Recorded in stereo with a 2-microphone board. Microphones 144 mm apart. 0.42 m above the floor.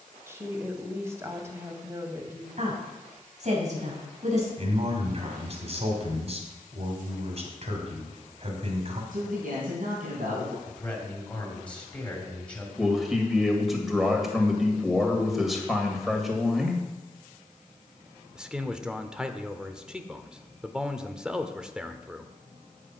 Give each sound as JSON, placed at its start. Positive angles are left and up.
{"t": 0.3, "sound": "a woman speaking", "side_deg": -20, "distance_m": 1.8}
{"t": 2.6, "sound": "a woman speaking", "side_deg": -55, "distance_m": 3.5}
{"t": 4.6, "sound": "a man speaking", "side_deg": -45, "distance_m": 2.5}
{"t": 9.1, "sound": "a man speaking", "side_deg": -75, "distance_m": 3.0}
{"t": 10.7, "sound": "a man speaking", "side_deg": 10, "distance_m": 2.5}
{"t": 12.8, "sound": "a man speaking", "side_deg": 0, "distance_m": 1.9}
{"t": 18.4, "sound": "a man speaking", "side_deg": -5, "distance_m": 0.8}